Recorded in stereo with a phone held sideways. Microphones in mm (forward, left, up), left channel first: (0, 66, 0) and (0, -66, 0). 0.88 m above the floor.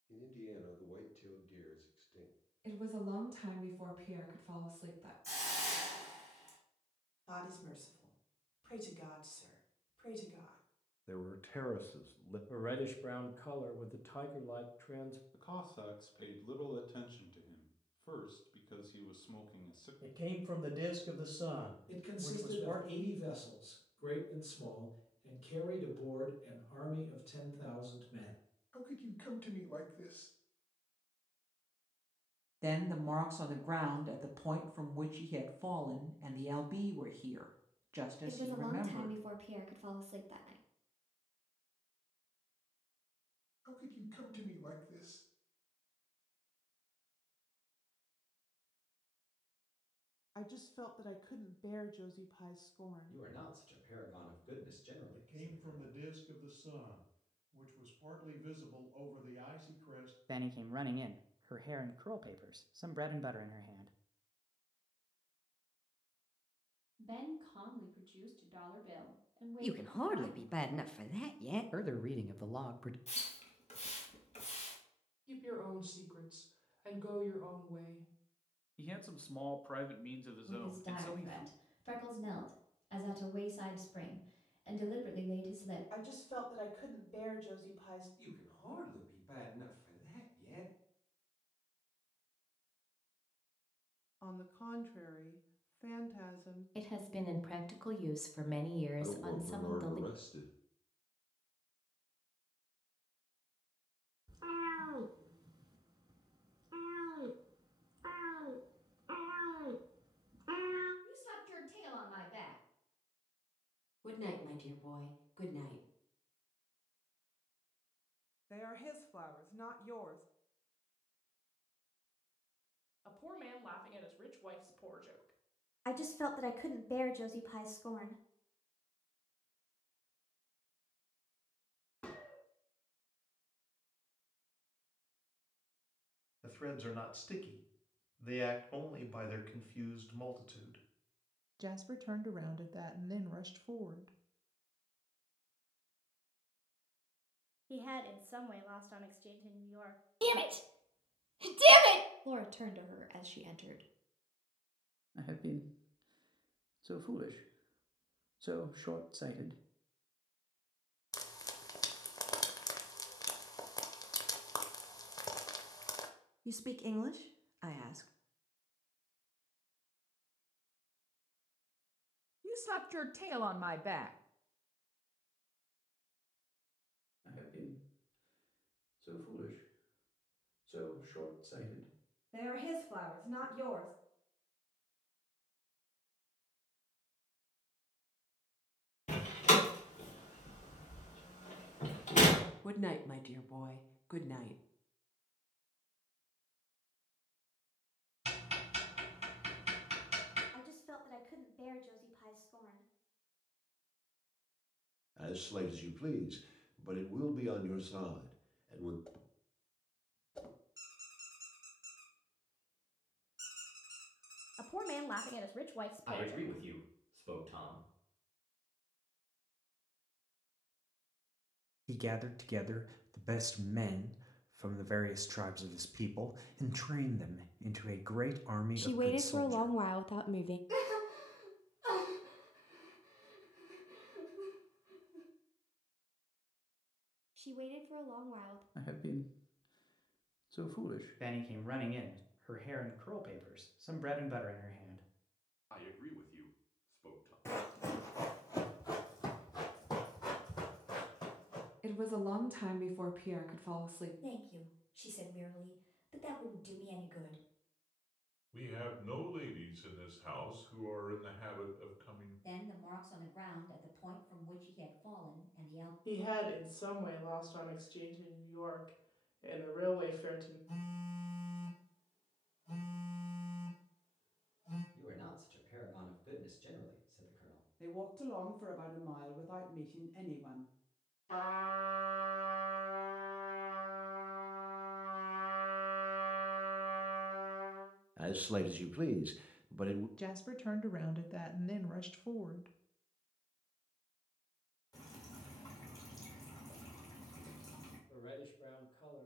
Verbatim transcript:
In Indiana, the white-tailed deer is extinct. It was a long time before Pierre could fall asleep that God is merciful. Pray to God, sir. Pray to God. There were terraces lit a reddish-brown color with a tiger-like trans. The Cossacks paid little attention to him. First, because he was smoking a cigarette. It came from the disk of the sun. It consisted of eighty vessels, great and small, and carried aboard an army of ten thousand men. How could you come to me like this? Then the marks on the ground at the point from which he had fallen and the L B were here, just as he remembered. It was a long time before Pierre could fall asleep that night. How could you come to me like this? I just felt that I couldn't bear Josie Pye's scorn. You are not such a paragon of goodness generally. It came from the disk of the sun, which was partly visible over the icy crest. Fanny came running in, her hair in curl papers, some bread and butter in her hand. Ben calmly produced a dollar bill and waited. You can hardly be bad enough for that yet. Further reading of the log. Keep your own secrets and go your own way. He had some small private means of his With own. His and so he... Freckles knelt, as at a wayside spring, and deliberately laid his lip. I just felt that I couldn't bear Josie Pye's... You can hardly be bad enough for that yet. On the contrary, phantasm... It has been in practical use for many years on some of the... Arrested. Good night, my dear boy. Good night. They are his flowers, not yours. A poor man laughing at his rich wife's poor joke. I just felt that I couldn't bear Josie Pye's scorn. The threads are not sticky. They act only by their confused multitude. Jasper turned around at that and then rushed forward. He had in some way lost on exchange in New York. Damn it! Damn it! Laura turned to her as she entered. I have been so foolish, so short-sighted. You speak English? I asked. You slapped your tail on my back. I have been so foolish, so short-sighted. They are his flowers, not yours. Good night, my dear boy. Good night. That I couldn't bear Josie Pye's scorn. As slight as you please, but it will be on your side. And when... A poor man laughing at his rich wife's poor. I agree with you, spoke Tom. He gathered together the best men from the various tribes of his people and trained them into a great army she of good soldiers. She waited for a long while without moving. She waited for a long while. I have been so foolish. Fanny came running in, her hair in curl papers, some bread and butter in her hand. I agree with you, spoke Tom. It was a long time before Pierre could fall asleep. Thank you, she said wearily, but that wouldn't do me any good. We have no ladies in this house who are in the habit of coming... Then the marks on the ground at the point from which he had fallen and the... Al he had in some way lost on exchange in New York and the railway fare to... You are not such a paragon of goodness generally, said the colonel. They walked along for about a mile without meeting anyone. As slight as you please, but it... Jasper turned around at that and then rushed forward. A reddish-brown color.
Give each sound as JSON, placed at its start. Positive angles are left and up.
{"t": 0.1, "sound": "a man speaking", "side_deg": 80, "distance_m": 2.5}
{"t": 2.6, "sound": "a woman speaking", "side_deg": -50, "distance_m": 3.5}
{"t": 5.2, "sound": "a hiss", "side_deg": -25, "distance_m": 3.5}
{"t": 7.3, "sound": "a woman speaking", "side_deg": 45, "distance_m": 3.0}
{"t": 11.1, "sound": "a man speaking", "side_deg": 15, "distance_m": 0.8}
{"t": 12.5, "sound": "a man speaking", "side_deg": 20, "distance_m": 1.1}
{"t": 15.3, "sound": "a man speaking", "side_deg": 35, "distance_m": 1.4}
{"t": 20.0, "sound": "a man speaking", "side_deg": -25, "distance_m": 1.2}
{"t": 21.9, "sound": "a man speaking", "side_deg": 60, "distance_m": 4.0}
{"t": 28.7, "sound": "a man speaking", "side_deg": 15, "distance_m": 1.7}
{"t": 32.6, "sound": "a woman speaking", "side_deg": -20, "distance_m": 0.9}
{"t": 38.3, "sound": "a woman speaking", "side_deg": -60, "distance_m": 1.3}
{"t": 43.6, "sound": "a man speaking", "side_deg": 30, "distance_m": 3.5}
{"t": 50.4, "sound": "a woman speaking", "side_deg": 35, "distance_m": 0.6}
{"t": 53.1, "sound": "a man speaking", "side_deg": 45, "distance_m": 3.5}
{"t": 55.1, "sound": "a man speaking", "side_deg": -70, "distance_m": 1.6}
{"t": 60.3, "sound": "a man speaking", "side_deg": -35, "distance_m": 0.5}
{"t": 67.0, "sound": "a woman speaking", "side_deg": -40, "distance_m": 1.5}
{"t": 69.6, "sound": "a man speaking", "side_deg": 5, "distance_m": 0.6}
{"t": 71.7, "sound": "a man speaking", "side_deg": 0, "distance_m": 0.7}
{"t": 73.1, "sound": "a splash", "side_deg": 60, "distance_m": 1.8}
{"t": 75.3, "sound": "a woman speaking", "side_deg": -10, "distance_m": 3.0}
{"t": 78.8, "sound": "a man speaking", "side_deg": 10, "distance_m": 1.0}
{"t": 80.5, "sound": "a woman speaking", "side_deg": 55, "distance_m": 4.0}
{"t": 85.9, "sound": "a woman speaking", "side_deg": 65, "distance_m": 4.0}
{"t": 88.2, "sound": "a man speaking", "side_deg": 35, "distance_m": 4.0}
{"t": 94.2, "sound": "a woman speaking", "side_deg": 15, "distance_m": 1.1}
{"t": 96.8, "sound": "a woman speaking", "side_deg": 5, "distance_m": 1.1}
{"t": 99.0, "sound": "a man speaking", "side_deg": 45, "distance_m": 0.9}
{"t": 104.3, "sound": "a cat meowing", "side_deg": -35, "distance_m": 0.9}
{"t": 111.0, "sound": "a woman speaking", "side_deg": 55, "distance_m": 2.5}
{"t": 114.0, "sound": "a woman speaking", "side_deg": 55, "distance_m": 3.0}
{"t": 118.5, "sound": "a woman speaking", "side_deg": 20, "distance_m": 0.9}
{"t": 123.0, "sound": "a woman speaking", "side_deg": -5, "distance_m": 1.7}
{"t": 125.8, "sound": "a woman speaking", "side_deg": 20, "distance_m": 1.2}
{"t": 132.0, "sound": "a gunshot", "side_deg": 10, "distance_m": 0.9}
{"t": 136.4, "sound": "a man speaking", "side_deg": 15, "distance_m": 1.7}
{"t": 141.6, "sound": "a woman speaking", "side_deg": -30, "distance_m": 0.6}
{"t": 147.7, "sound": "a woman speaking", "side_deg": -15, "distance_m": 0.9}
{"t": 150.2, "sound": "a shout", "side_deg": -45, "distance_m": 0.7}
{"t": 152.2, "sound": "a woman speaking", "side_deg": -65, "distance_m": 0.8}
{"t": 155.2, "sound": "a man speaking", "side_deg": -35, "distance_m": 0.6}
{"t": 161.1, "sound": "frying", "side_deg": 30, "distance_m": 0.7}
{"t": 166.4, "sound": "a woman speaking", "side_deg": -25, "distance_m": 0.6}
{"t": 172.4, "sound": "a woman speaking", "side_deg": -20, "distance_m": 0.5}
{"t": 177.2, "sound": "a man speaking", "side_deg": 50, "distance_m": 4.0}
{"t": 182.3, "sound": "a woman speaking", "side_deg": -10, "distance_m": 2.0}
{"t": 189.1, "sound": "a door slam", "side_deg": 75, "distance_m": 1.9}
{"t": 192.6, "sound": "a woman speaking", "side_deg": 15, "distance_m": 0.7}
{"t": 198.2, "sound": "ticking", "side_deg": -60, "distance_m": 3.5}
{"t": 200.5, "sound": "a woman speaking", "side_deg": 10, "distance_m": 1.9}
{"t": 205.2, "sound": "a man speaking", "side_deg": -5, "distance_m": 1.4}
{"t": 209.1, "sound": "a whoosh", "side_deg": 10, "distance_m": 0.8}
{"t": 210.8, "sound": "a squeak", "side_deg": -30, "distance_m": 1.8}
{"t": 214.6, "sound": "a woman speaking", "side_deg": 15, "distance_m": 0.6}
{"t": 216.1, "sound": "a man speaking", "side_deg": -60, "distance_m": 3.0}
{"t": 221.9, "sound": "a man speaking", "side_deg": -30, "distance_m": 0.7}
{"t": 228.8, "sound": "a woman speaking", "side_deg": 50, "distance_m": 0.5}
{"t": 230.7, "sound": "a gasp", "side_deg": -30, "distance_m": 2.0}
{"t": 237.4, "sound": "a woman speaking", "side_deg": -60, "distance_m": 0.8}
{"t": 238.8, "sound": "a man speaking", "side_deg": 35, "distance_m": 0.7}
{"t": 241.2, "sound": "a man speaking", "side_deg": -5, "distance_m": 1.5}
{"t": 245.7, "sound": "a man speaking", "side_deg": 20, "distance_m": 1.8}
{"t": 247.4, "sound": "running footsteps", "side_deg": 20, "distance_m": 1.2}
{"t": 251.8, "sound": "a woman speaking", "side_deg": -15, "distance_m": 1.1}
{"t": 254.2, "sound": "a woman speaking", "side_deg": 55, "distance_m": 4.0}
{"t": 258.5, "sound": "a man speaking", "side_deg": -5, "distance_m": 2.5}
{"t": 262.4, "sound": "a woman speaking", "side_deg": 30, "distance_m": 4.0}
{"t": 266.1, "sound": "a woman speaking", "side_deg": 35, "distance_m": 1.8}
{"t": 270.7, "sound": "a phone buzzing", "side_deg": 60, "distance_m": 2.5}
{"t": 274.9, "sound": "a man speaking", "side_deg": 50, "distance_m": 4.5}
{"t": 277.8, "sound": "a woman speaking", "side_deg": 5, "distance_m": 1.1}
{"t": 281.3, "sound": "a trumpet", "side_deg": 70, "distance_m": 3.0}
{"t": 288.2, "sound": "a man speaking", "side_deg": -10, "distance_m": 0.7}
{"t": 290.2, "sound": "a woman speaking", "side_deg": 5, "distance_m": 0.8}
{"t": 294.9, "sound": "dripping", "side_deg": 30, "distance_m": 2.0}
{"t": 298.1, "sound": "a man speaking", "side_deg": 40, "distance_m": 1.9}